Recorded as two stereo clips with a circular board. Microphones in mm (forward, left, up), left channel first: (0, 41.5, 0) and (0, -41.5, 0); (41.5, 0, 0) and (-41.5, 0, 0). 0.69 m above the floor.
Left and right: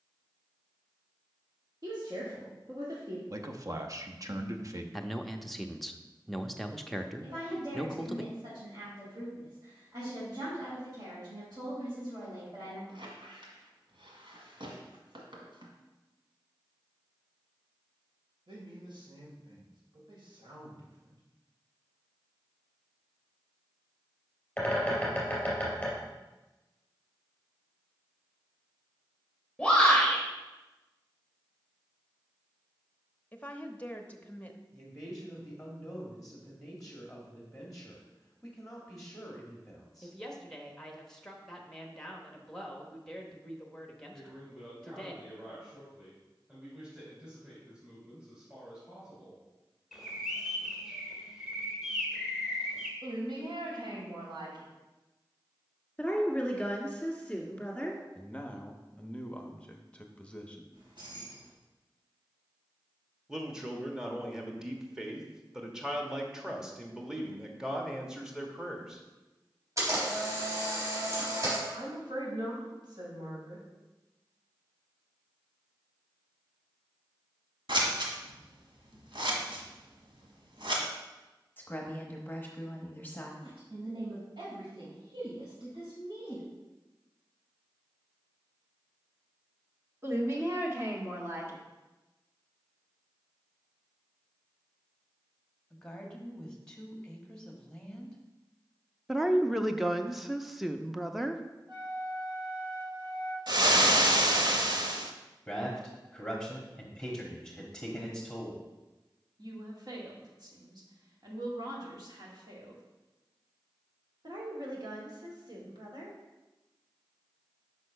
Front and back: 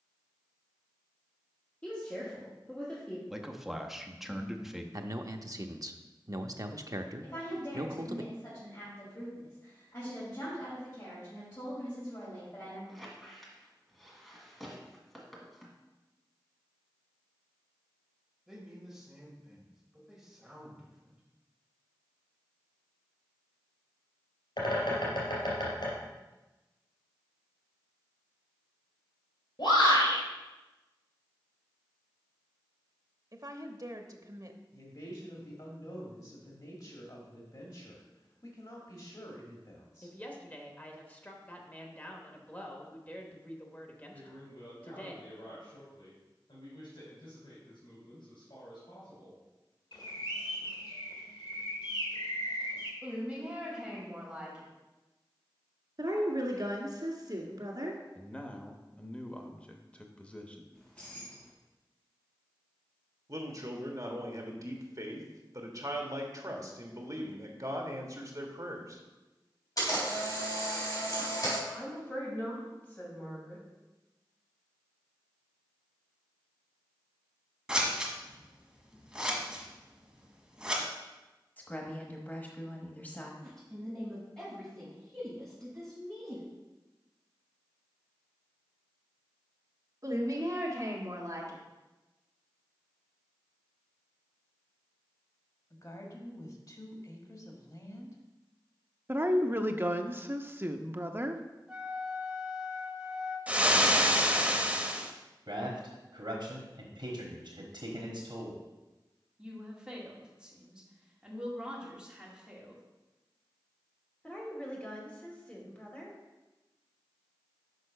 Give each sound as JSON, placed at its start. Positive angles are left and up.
{"t": 1.8, "sound": "a woman speaking", "azimuth_deg": -70, "distance_m": 1.5}
{"t": 3.3, "sound": "a man speaking", "azimuth_deg": -95, "distance_m": 0.7}
{"t": 4.9, "sound": "a man speaking", "azimuth_deg": 180, "distance_m": 0.6}
{"t": 7.2, "sound": "a woman speaking", "azimuth_deg": -45, "distance_m": 4.0}
{"t": 12.9, "sound": "a squeak", "azimuth_deg": -85, "distance_m": 1.7}
{"t": 18.5, "sound": "a man speaking", "azimuth_deg": -95, "distance_m": 3.0}
{"t": 24.6, "sound": "a bird", "azimuth_deg": 15, "distance_m": 3.0}
{"t": 29.6, "sound": "a shout", "azimuth_deg": 10, "distance_m": 4.0}
{"t": 33.3, "sound": "a woman speaking", "azimuth_deg": 160, "distance_m": 0.8}
{"t": 34.7, "sound": "a man speaking", "azimuth_deg": 5, "distance_m": 1.6}
{"t": 40.0, "sound": "a woman speaking", "azimuth_deg": 15, "distance_m": 1.1}
{"t": 44.1, "sound": "a man speaking", "azimuth_deg": -10, "distance_m": 3.5}
{"t": 49.9, "sound": "a bird", "azimuth_deg": -5, "distance_m": 1.7}
{"t": 53.0, "sound": "a woman speaking", "azimuth_deg": -100, "distance_m": 3.0}
{"t": 56.0, "sound": "a woman speaking", "azimuth_deg": 170, "distance_m": 1.9}
{"t": 58.1, "sound": "a man speaking", "azimuth_deg": 40, "distance_m": 0.9}
{"t": 60.7, "sound": "keys jangling", "azimuth_deg": -70, "distance_m": 4.0}
{"t": 63.3, "sound": "a man speaking", "azimuth_deg": -170, "distance_m": 1.3}
{"t": 69.8, "sound": "a camera shutter", "azimuth_deg": -40, "distance_m": 3.0}
{"t": 71.7, "sound": "a woman speaking", "azimuth_deg": -65, "distance_m": 3.5}
{"t": 77.7, "sound": "scissors", "azimuth_deg": -100, "distance_m": 1.7}
{"t": 81.6, "sound": "a woman speaking", "azimuth_deg": 45, "distance_m": 1.0}
{"t": 83.4, "sound": "a woman speaking", "azimuth_deg": -85, "distance_m": 4.0}
{"t": 90.0, "sound": "a woman speaking", "azimuth_deg": -145, "distance_m": 1.6}
{"t": 95.7, "sound": "a woman speaking", "azimuth_deg": 15, "distance_m": 1.5}
{"t": 99.1, "sound": "a woman speaking", "azimuth_deg": -170, "distance_m": 0.5}
{"t": 101.7, "sound": "a flute", "azimuth_deg": -100, "distance_m": 1.9}
{"t": 103.5, "sound": "frying", "azimuth_deg": -110, "distance_m": 0.7}
{"t": 105.5, "sound": "a man speaking", "azimuth_deg": 170, "distance_m": 1.2}
{"t": 109.4, "sound": "a woman speaking", "azimuth_deg": -100, "distance_m": 2.0}
{"t": 114.2, "sound": "a woman speaking", "azimuth_deg": -70, "distance_m": 2.0}